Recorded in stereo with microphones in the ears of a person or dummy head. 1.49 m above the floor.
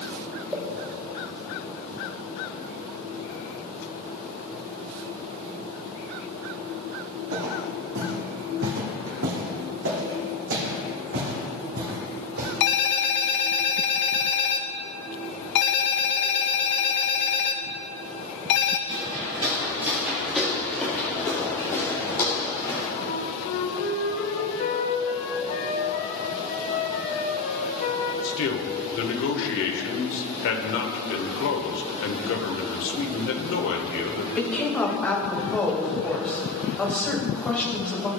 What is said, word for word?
Still, the negotiations had not been closed, and the government of Sweden had no idea that... It came up apropos, of course, of certain questions among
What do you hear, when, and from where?
0.5 s a pop: 10° right (ahead or behind), 0.8 m
7.3 s footsteps: 60° right (ahead or behind), 3 m; by 12.5 s 55° right (ahead or behind), 5 m
12.6 s a ringtone: 55° left (ahead or behind), 0.9 m
18.9 s footsteps: 35° right (ahead or behind), 2.0 m; by 22.9 s 20° left (ahead or behind), 4.5 m
22.9 s a flute: 60° left (ahead or behind), 2.0 m
28.2 s a man speaking: 75° left (ahead or behind), 1.2 m
34.4 s a woman speaking: 5° left (ahead or behind), 1.9 m